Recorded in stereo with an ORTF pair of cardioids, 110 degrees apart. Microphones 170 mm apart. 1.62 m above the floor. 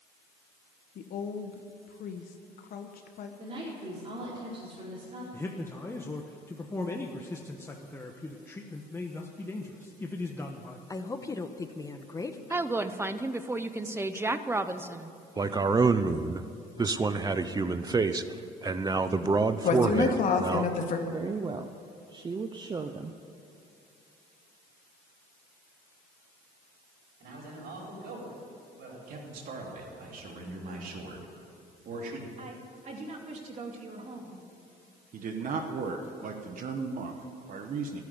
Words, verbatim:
The old priest crouched by the night priest, all intentions from this come. To hypnotize or to perform any persistent psychotherapeutic treatment may thus be dangerous if it is done by. I hope you don't think me ungrateful. I'll go and find him before you can say Jack Robinson. Like our own moon, this one had a human face, and now the broad forehead. My class and at the front very well. She would show them. And I was like, oh, go. Well, Captain Starlight, I surrender my sword. Or should I, I do not wish to go to your home. He did not work like the German monk by reasoning.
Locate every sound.
0.9 s a woman speaking: 60° left, 1.3 m
3.4 s a woman speaking: 35° right, 4.5 m
5.3 s a man speaking: 15° left, 1.2 m
10.9 s a woman speaking: 20° left, 1.1 m
12.5 s a woman speaking: 15° right, 0.8 m
15.4 s a man speaking: 25° right, 0.8 m
19.6 s a woman speaking: 50° left, 2 m
21.1 s a woman speaking: 25° right, 0.7 m
27.2 s a man speaking: 65° right, 7.5 m
29.1 s a man speaking: 60° right, 3 m
32.4 s a woman speaking: 40° right, 2.5 m
35.1 s a man speaking: 50° right, 1.4 m